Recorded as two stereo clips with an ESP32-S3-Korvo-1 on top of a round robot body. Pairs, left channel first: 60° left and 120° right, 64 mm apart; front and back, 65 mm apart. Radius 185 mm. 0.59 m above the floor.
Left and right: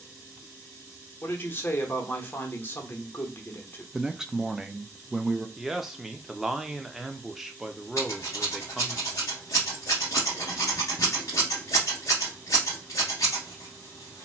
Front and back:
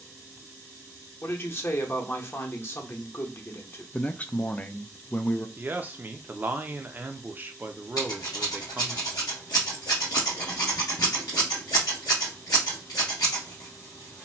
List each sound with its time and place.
1.2 s a woman speaking: 25° left, 1.0 m
3.9 s a man speaking: 45° right, 0.6 m
5.6 s a man speaking: 160° left, 0.6 m
8.0 s scissors: 15° left, 0.6 m